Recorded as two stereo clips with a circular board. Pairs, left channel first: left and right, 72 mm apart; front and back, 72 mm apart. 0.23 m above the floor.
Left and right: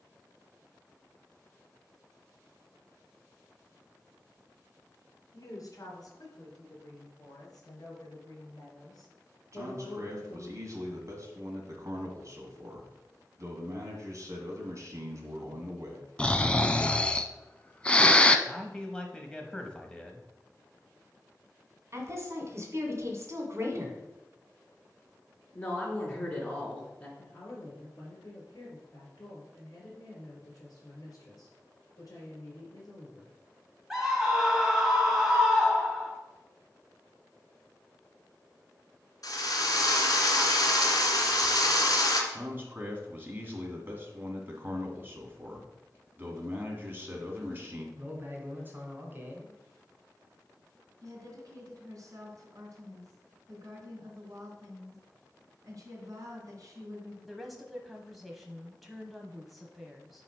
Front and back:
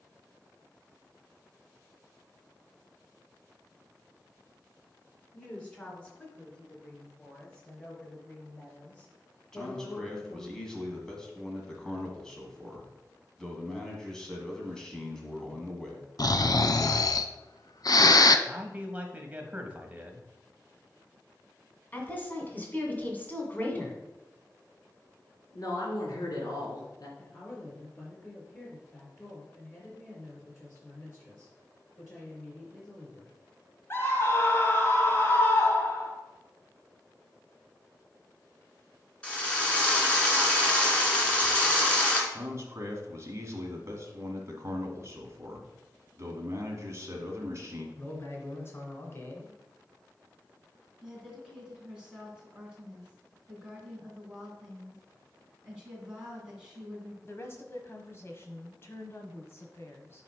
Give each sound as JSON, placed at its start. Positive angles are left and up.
{"t": 5.3, "sound": "a woman speaking", "azimuth_deg": 70, "distance_m": 2.0}
{"t": 9.5, "sound": "a man speaking", "azimuth_deg": -80, "distance_m": 1.7}
{"t": 16.2, "sound": "snoring", "azimuth_deg": 15, "distance_m": 0.5}
{"t": 18.5, "sound": "a man speaking", "azimuth_deg": 150, "distance_m": 0.9}
{"t": 21.9, "sound": "a woman speaking", "azimuth_deg": -60, "distance_m": 1.9}
{"t": 25.5, "sound": "a man speaking", "azimuth_deg": 25, "distance_m": 2.5}
{"t": 27.2, "sound": "a woman speaking", "azimuth_deg": 55, "distance_m": 4.0}
{"t": 33.9, "sound": "a scream", "azimuth_deg": -10, "distance_m": 1.9}
{"t": 39.2, "sound": "a drill", "azimuth_deg": 70, "distance_m": 1.9}
{"t": 42.3, "sound": "a man speaking", "azimuth_deg": -140, "distance_m": 1.7}
{"t": 48.0, "sound": "a man speaking", "azimuth_deg": -40, "distance_m": 2.0}
{"t": 51.0, "sound": "a woman speaking", "azimuth_deg": -105, "distance_m": 2.5}
{"t": 57.2, "sound": "a woman speaking", "azimuth_deg": 0, "distance_m": 1.1}